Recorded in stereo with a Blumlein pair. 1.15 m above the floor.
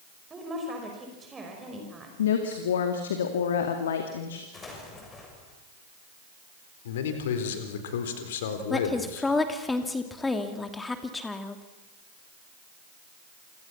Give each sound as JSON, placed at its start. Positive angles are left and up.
{"t": 0.3, "sound": "a woman speaking", "azimuth_deg": -15, "distance_m": 6.0}
{"t": 2.2, "sound": "a woman speaking", "azimuth_deg": 60, "distance_m": 2.0}
{"t": 4.5, "sound": "an explosion", "azimuth_deg": 15, "distance_m": 6.5}
{"t": 6.8, "sound": "a man speaking", "azimuth_deg": 55, "distance_m": 4.0}
{"t": 8.7, "sound": "a woman speaking", "azimuth_deg": 10, "distance_m": 3.0}